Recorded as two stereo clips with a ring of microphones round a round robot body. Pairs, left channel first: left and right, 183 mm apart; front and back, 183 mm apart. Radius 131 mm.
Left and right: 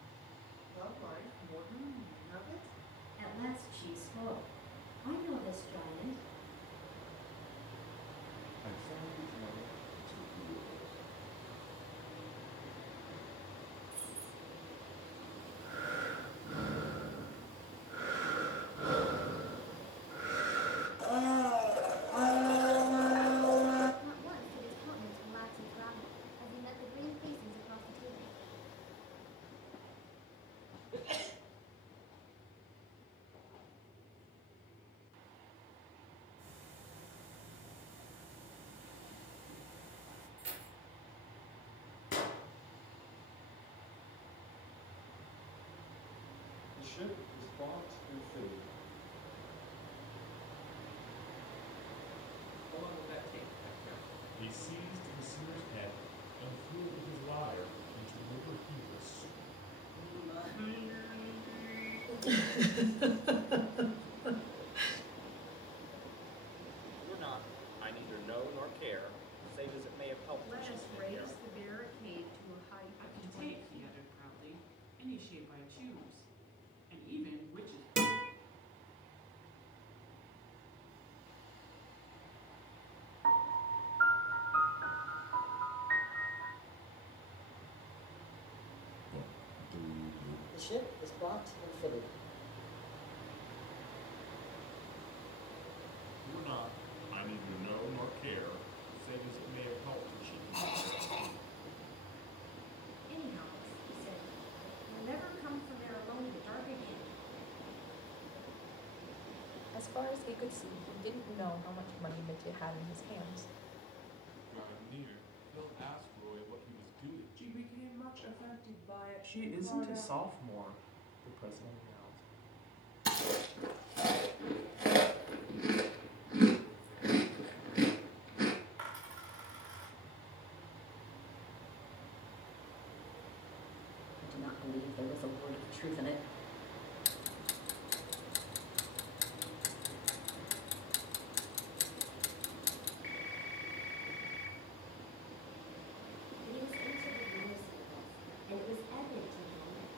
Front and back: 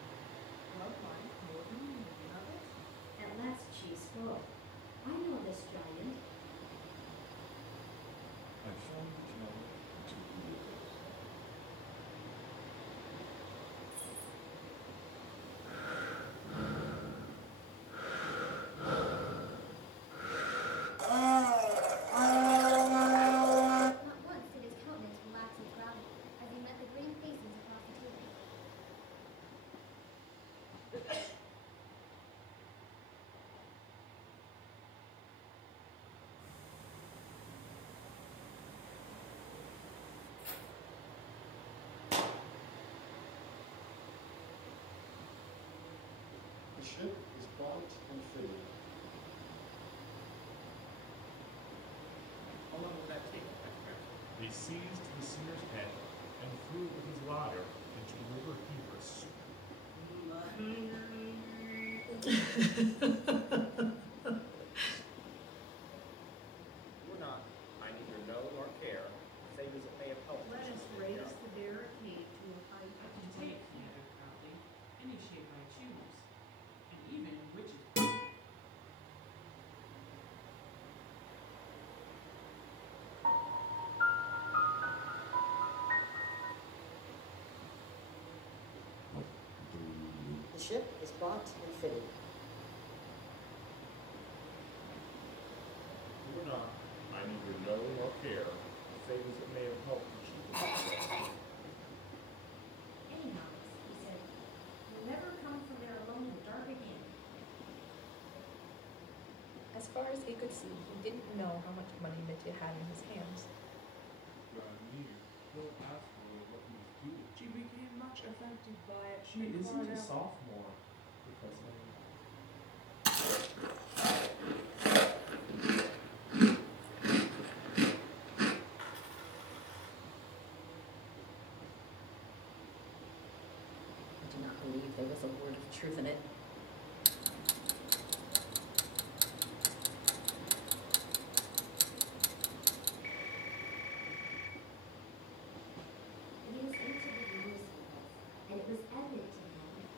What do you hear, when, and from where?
0.7 s a woman speaking: 110° right, 4.5 m; by 2.8 s 105° right, 3.5 m
3.2 s a woman speaking: 140° right, 3 m
8.6 s a man speaking: 145° right, 1.5 m
13.9 s keys jangling: 135° right, 1.1 m
15.4 s breathing: 90° right, 3 m
21.0 s a blender: straight behind, 0.9 m
24.0 s a woman speaking: 140° right, 1.8 m
30.9 s a sneeze: 70° right, 1.1 m
36.4 s ticking: 80° right, 5.5 m
40.4 s keys jangling: 85° right, 4.5 m
42.1 s an explosion: 125° left, 1.0 m
46.8 s a man speaking: 175° left, 2 m
52.7 s a man speaking: 170° right, 3 m
54.4 s a man speaking: 85° left, 1.8 m
59.9 s singing: 125° right, 3.5 m
62.1 s a giggle: 85° right, 1.5 m
67.0 s a man speaking: 65° right, 1.1 m
70.4 s a woman speaking: 125° right, 3 m
73.0 s a woman speaking: 135° right, 2.5 m
78.0 s a guitar: 120° right, 4 m
83.2 s a piano: 125° right, 1.2 m
89.1 s a man speaking: 60° right, 4 m
90.5 s a man speaking: 130° left, 1.6 m
96.2 s a man speaking: 55° right, 2.5 m
100.5 s a cough: 75° left, 1.4 m
103.1 s a woman speaking: 125° right, 2.5 m
109.7 s a woman speaking: 35° left, 0.9 m
114.5 s a man speaking: 60° right, 2.5 m
117.4 s a woman speaking: 165° left, 3.5 m
119.2 s a woman speaking: 65° right, 1.5 m
123.0 s chewing: 150° right, 0.9 m
128.8 s a dropped coin: 100° right, 4.5 m
134.2 s a woman speaking: 170° left, 1.1 m
137.1 s ticking: 115° left, 0.6 m
143.0 s a phone ringing: 120° right, 1.6 m
146.4 s a woman speaking: 80° right, 4.5 m